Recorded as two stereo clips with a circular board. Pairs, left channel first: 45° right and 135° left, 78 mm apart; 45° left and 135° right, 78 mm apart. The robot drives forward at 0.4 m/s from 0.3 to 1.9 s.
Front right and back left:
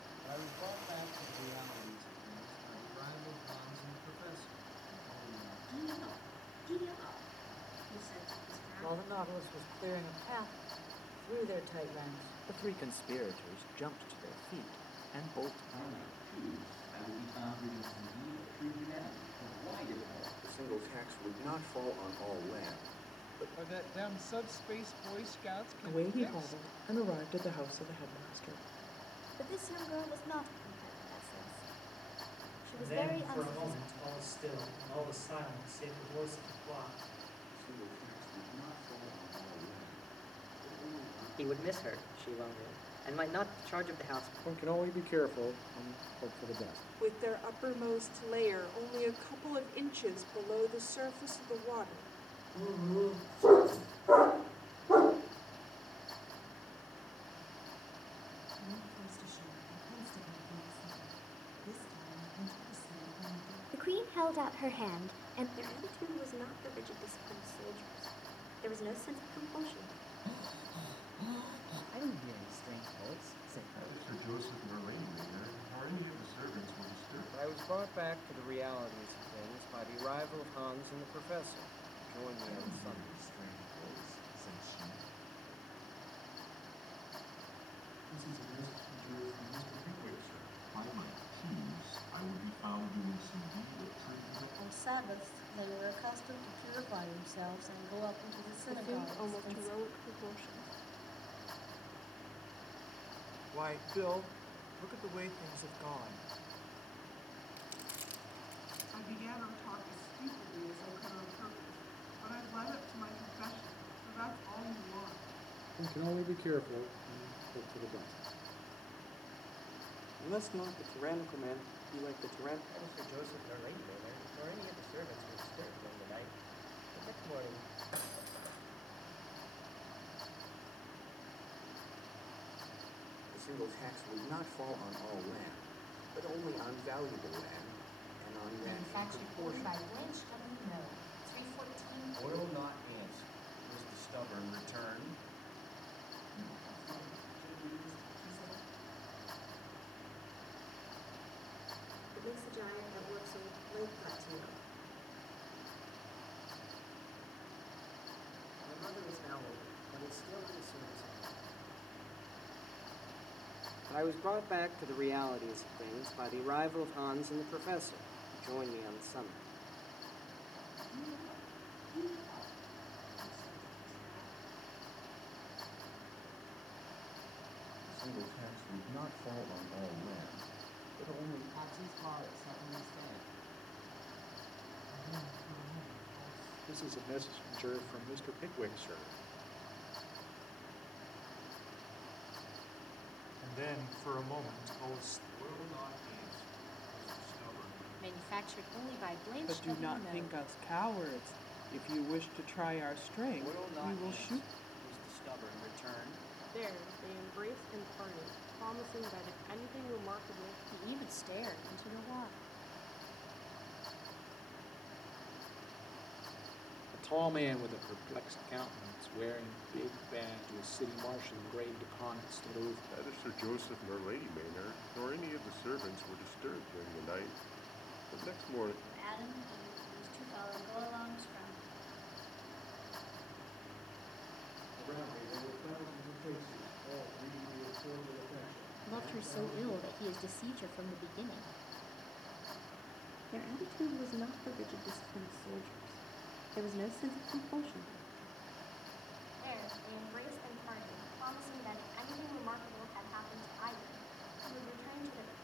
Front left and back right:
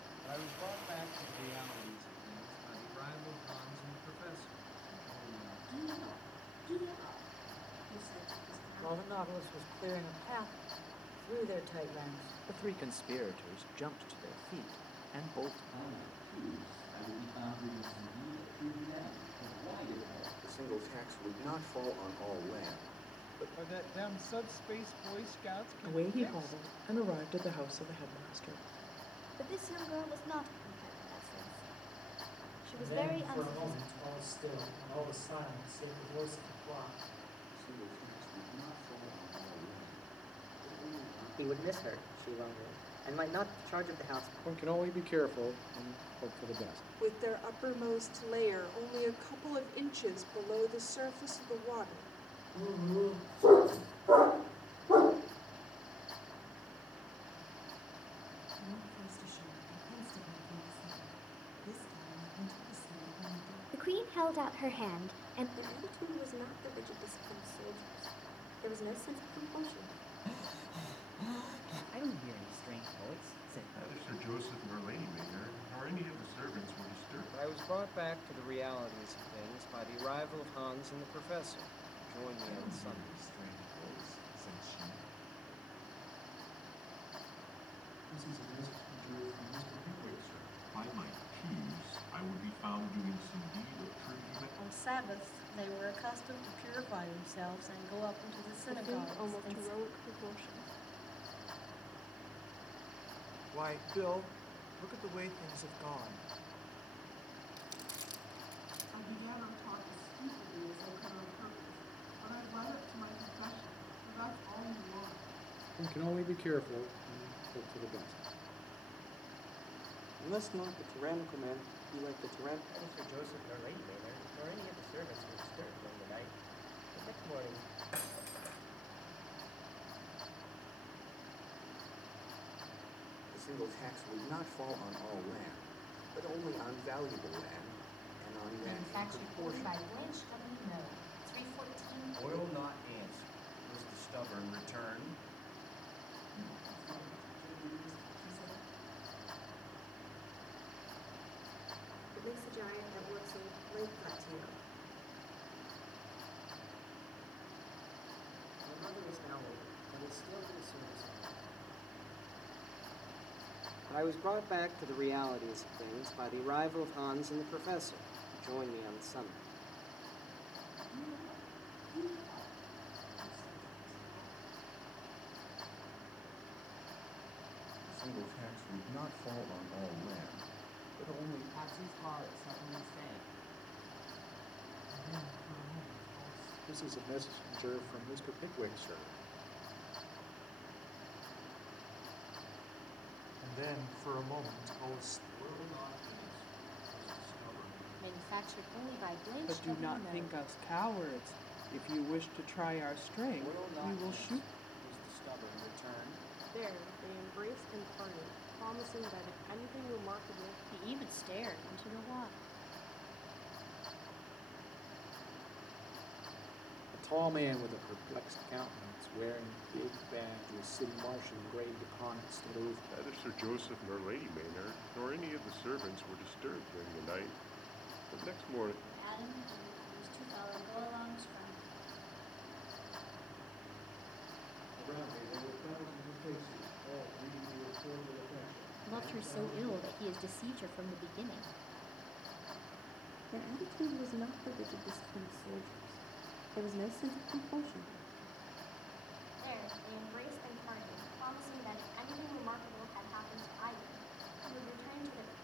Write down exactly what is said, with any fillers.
But I was brought back to the reality by the rival Bonzi professor. Do you know? Do you know? He said to his friend. While the Nautilus was clearing a path through their tight ranks, the three conspirators jumped to their feet and bolted on. The single tax would not fall on all land. But that damn subspace Boy Scouts can Away he hobbled and arrived at the house of the headmaster. But this young girl was not a competitor. She was then, very for a moment, all was still, and all was silent, save the voice of the clock. Single tax would not fall on all land. He would miss her, she wondered, and might not be charge of the house. One can only be careful and hope for the best. With their uppermost layer only a couple of inches below the surface of the water. Mm-hmm. The queen held out her hand, and their attitude was not the rigid discipline of soldiers. There was no sense of compulsion. I don't hear any strange voice, said Rose. Sir Joseph nor Lady Maynard, nor any of the servants were disturbed. I was brought back to the realities of things by the arrival of Hans and the professor. Join me on Sunday. Strange voice, said she. This is a message from Joseph and Mister Pickwick, sir. By my keys, I will be found doing some deed of treason. On Sabbath, they were accustomed to purify themselves and go up into the synagogue. Almost heroic proportions. Why, Bill, look at the way things have gone. I began on talking stupidly as I could on purpose, but I've led up to my confession, so that's all you want. One can only be careful and hope for the best. You must not the tyrannical man be like the tyrannical. Neither Sir Joseph nor Lady Maynard, nor any of the servants were disturbed during the night. The next morning, single tax would not fall on all land, but only on valuable land and on manufactured proportion. By Blanche W. Miller, three fourteen. Oil not answer, was the stubborn return. It makes the giant that works in Lake Plateau. My mother is now old, but is still in the service. I was brought back to the realities of things by the arrival of Hans and the professor, who joined me on the summit. The single tax would not fall on all land, but only taxes far at settlement stand. This is a messenger from Mister Pickwick, sir. And then, for a moment, all was still not manufactured only by Blanche. But do not think us cowards. If you wish to try our strength, we will shoot. Was the stubborn return. There, they embraced and parted, promising that if anything remarkable, he even stared into the water. A tall man with a perplexed countenance, wearing a big badge with City Marshal engraved upon it, stood over. Neither Sir Joseph nor Lady Maynard, nor any of the servants were disturbed during the night. But next morning, Adam used to follow Gorlong's friend. Around me, there were thousands of faces, all reading the report of affection. Loved her so ill that he has deceived her from the beginning. Their attitude was not the rigid discipline of soldiers. There was no sense of compulsion. There, they embraced and parted, promising that if anything remarkable had happened to either, he would return to the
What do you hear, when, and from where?
0.2 s a man speaking: 150° left, 3.5 m; by 5.6 s 155° left, 4 m
5.7 s a woman speaking: 125° right, 10 m
8.8 s a man speaking: straight behind, 1.7 m
12.5 s a man speaking: 70° right, 0.5 m
15.7 s a man speaking: 120° right, 6 m
20.4 s a man speaking: 165° right, 2 m
23.6 s a woman speaking: 20° left, 0.6 m
25.8 s a woman speaking: 85° right, 0.8 m
29.4 s a woman speaking: 70° right, 1.1 m
32.8 s a man speaking: 140° right, 9.5 m
37.5 s a man speaking: 155° right, 9.5 m
41.4 s a man speaking: 130° right, 1.5 m
44.5 s a man speaking: 60° right, 0.8 m
47.0 s a woman speaking: 170° right, 1.5 m
52.5 s a dog barking: 140° right, 8 m
58.6 s a woman speaking: straight behind, 6.5 m
63.7 s a woman speaking: 175° left, 0.7 m
65.6 s a woman speaking: 125° right, 2.5 m
70.2 s breathing: 145° left, 3.5 m
71.9 s a man speaking: 155° left, 0.8 m
73.8 s a man speaking: 165° left, 5 m
77.3 s a man speaking: 145° left, 0.6 m
82.5 s a man speaking: 165° right, 6.5 m
88.1 s a man speaking: 160° right, 4.5 m
90.7 s a man speaking: 160° left, 6 m
94.6 s a woman speaking: 150° left, 1.5 m
98.7 s a woman speaking: 85° right, 0.6 m
103.5 s a man speaking: straight behind, 0.9 m
107.6 s crumpling: 160° right, 3 m
108.9 s a woman speaking: 120° right, 5.5 m
115.8 s a man speaking: 135° left, 1.6 m
120.2 s a man speaking: 100° right, 1.0 m
122.7 s a man speaking: straight behind, 2.5 m
127.9 s breaking glass: 175° left, 6 m
133.3 s a man speaking: 175° right, 2.5 m
138.6 s a woman speaking: 175° right, 4.5 m
142.2 s a man speaking: straight behind, 4 m
146.3 s a man speaking: 155° right, 6 m
152.2 s a woman speaking: 175° right, 6.5 m
158.7 s a man speaking: 110° right, 3 m
163.9 s a man speaking: 170° right, 1.0 m
170.9 s a woman speaking: 120° right, 9.5 m
177.9 s a man speaking: 170° left, 2.5 m
181.5 s a woman speaking: 150° left, 1.7 m
184.9 s a man speaking: 160° left, 4.5 m
186.7 s a man speaking: 150° right, 1.5 m
193.4 s a man speaking: 110° right, 2.5 m
195.3 s a man speaking: 135° right, 6.5 m
198.0 s a woman speaking: 130° right, 1.1 m
199.5 s a woman speaking: straight ahead, 0.7 m
203.4 s a man speaking: 140° right, 2.5 m
206.5 s a woman speaking: 160° right, 0.6 m
210.7 s a woman speaking: 20° right, 0.8 m
216.9 s a man speaking: 120° right, 1.3 m
222.9 s a man speaking: 65° right, 0.7 m
228.8 s a woman speaking: 150° right, 5 m
234.8 s a man speaking: 165° right, 6.5 m
238.9 s a woman speaking: 90° right, 0.7 m
243.3 s a woman speaking: 150° right, 1.0 m
249.4 s a woman speaking: 165° right, 5 m